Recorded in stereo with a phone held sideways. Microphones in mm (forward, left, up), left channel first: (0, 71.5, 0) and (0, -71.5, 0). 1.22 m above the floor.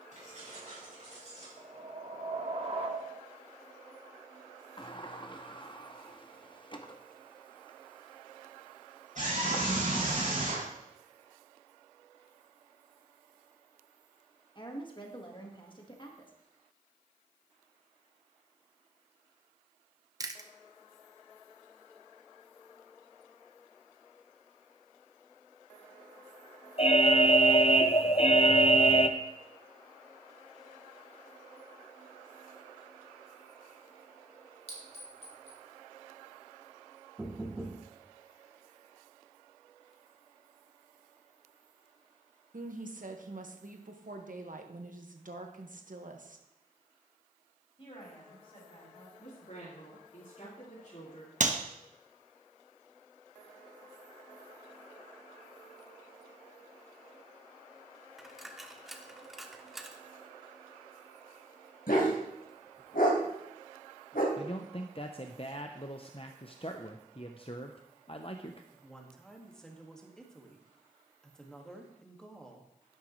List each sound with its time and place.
0.1 s keys jangling: 60° right (ahead or behind), 6 m; by 1.5 s 55° right (ahead or behind), 5 m
1.6 s a whoosh: 40° right (ahead or behind), 1.1 m
4.8 s a sliding door: 35° left (ahead or behind), 0.8 m
9.2 s a scream: 65° right (ahead or behind), 7 m
14.6 s a woman speaking: 35° left (ahead or behind), 1.6 m
20.2 s chewing: 25° right (ahead or behind), 0.7 m
26.8 s an alarm: 45° left (ahead or behind), 0.6 m
34.7 s a clink: 45° left (ahead or behind), 3 m
37.2 s knocking: 5° right (ahead or behind), 1.4 m
42.5 s a woman speaking: 70° right (ahead or behind), 1.4 m
47.8 s a woman speaking: 45° left (ahead or behind), 4 m
49.2 s a woman speaking: 55° left (ahead or behind), 4 m
51.4 s a clap: 60° right (ahead or behind), 1.0 m
58.2 s a dropped coin: centre (ahead or behind), 0.9 m
61.9 s a dog barking: 75° left (ahead or behind), 2.5 m
64.4 s a man speaking: 40° left (ahead or behind), 0.6 m
68.7 s a woman speaking: 5° left (ahead or behind), 1.8 m